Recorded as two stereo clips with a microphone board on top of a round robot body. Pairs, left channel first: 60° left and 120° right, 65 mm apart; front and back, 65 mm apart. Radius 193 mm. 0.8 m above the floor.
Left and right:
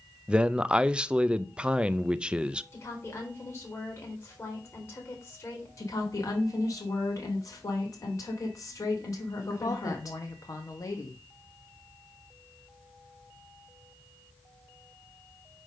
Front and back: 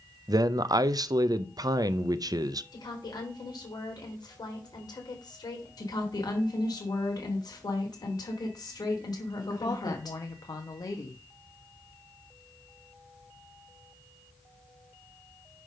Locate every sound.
0.3 s a man speaking: 165° left, 0.7 m
2.7 s a woman speaking: 10° left, 3.5 m
5.8 s a woman speaking: 20° left, 3 m
9.4 s a woman speaking: 25° left, 1.4 m